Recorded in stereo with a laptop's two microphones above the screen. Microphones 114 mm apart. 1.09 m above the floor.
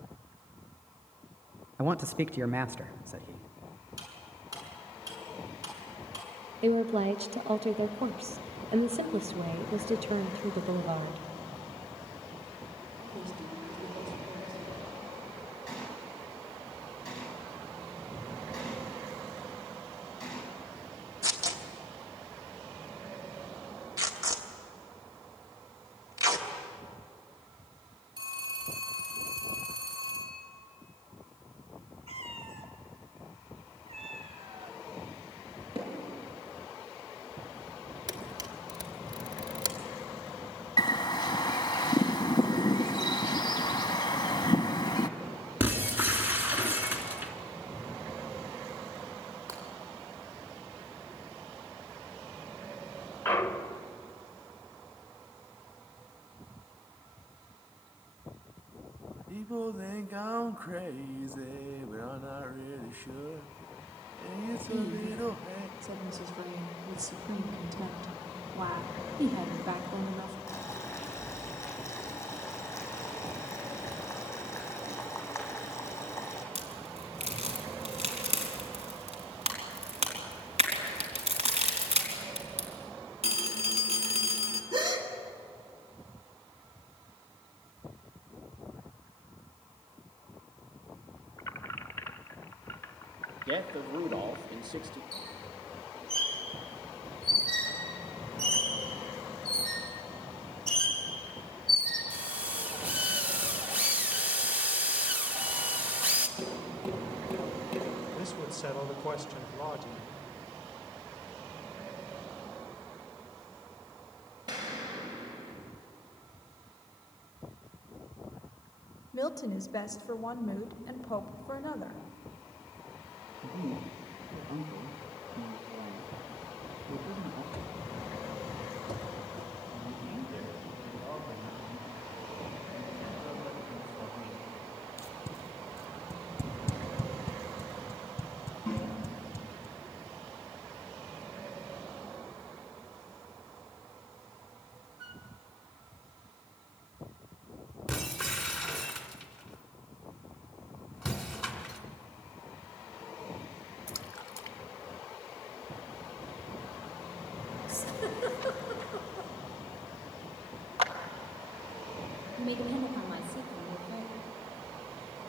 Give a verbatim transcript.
I want to speak to your master, said he. They were obliged to alter their course, and the simplest way was to turn through the boulevard. People think I'm crazy, but I'm not really sure. And it's a little heck, said Missus Green with supreme contempt. Wow, he hadn't backbone enough. Death of Rudolph in sixty. This would settle the question of lodging. Milton is best for one mood and Pope for another. Mm-hmm. Your uncle, and we're pretty much. We came there, and all the nothing, and all the things for me. You may depend upon my secret, okay?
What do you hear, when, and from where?
1.8 s a man speaking: 20° right (ahead or behind), 0.5 m
4.0 s cutlery clinking: 35° right (ahead or behind), 6.5 m
6.6 s a woman speaking: 70° right (ahead or behind), 1.1 m
13.0 s a woman speaking: 50° right (ahead or behind), 3 m
15.7 s a gunshot: 10° left (ahead or behind), 9.5 m
21.2 s tearing paper: 30° right (ahead or behind), 1.4 m
28.2 s a phone ringing: 40° right (ahead or behind), 6.5 m
32.1 s a cat meowing: 70° right (ahead or behind), 1.9 m
35.8 s hammering: 50° right (ahead or behind), 8.5 m
38.1 s a camera shutter: 35° right (ahead or behind), 1.3 m
40.8 s a bird: 35° left (ahead or behind), 0.8 m
45.6 s breaking glass: 15° right (ahead or behind), 3 m
49.5 s breaking glass: 30° right (ahead or behind), 3.5 m
53.2 s a clunk: 20° left (ahead or behind), 0.7 m
59.3 s singing: 15° right (ahead or behind), 0.6 m
64.7 s a woman speaking: 35° right (ahead or behind), 1.9 m
70.5 s boiling: 25° left (ahead or behind), 5 m
76.5 s a crack: 75° right (ahead or behind), 3.5 m
83.2 s a phone ringing: 70° right (ahead or behind), 1.7 m
84.7 s a gasp: 45° right (ahead or behind), 2.0 m
91.4 s keys jangling: 25° left (ahead or behind), 1.1 m
93.5 s a man speaking: 40° right (ahead or behind), 1.3 m
95.1 s a squeak: 5° left (ahead or behind), 7.5 m
102.1 s a drill: 15° right (ahead or behind), 2 m
106.4 s tapping: 25° right (ahead or behind), 8 m
108.2 s a man speaking: centre (ahead or behind), 0.9 m
114.5 s an explosion: 40° right (ahead or behind), 6 m
119.1 s a woman speaking: 35° left (ahead or behind), 0.9 m
123.4 s a man speaking: 85° right, 1.1 m
127.5 s running footsteps: 20° right (ahead or behind), 1.1 m; by 129.6 s 45° right (ahead or behind), 3.5 m
129.7 s a man speaking: 15° right (ahead or behind), 2 m
135.0 s tape being pulled: 25° left (ahead or behind), 4.5 m
138.7 s a snare drum: 10° left (ahead or behind), 9.5 m
145.0 s a flute: 5° right (ahead or behind), 1.2 m
147.9 s breaking glass: centre (ahead or behind), 1.9 m
153.9 s a splash: 30° left (ahead or behind), 1.0 m
157.7 s a giggle: 20° left (ahead or behind), 1.6 m
160.8 s a clap: 65° right (ahead or behind), 1.1 m
162.4 s a woman speaking: 45° right (ahead or behind), 2.5 m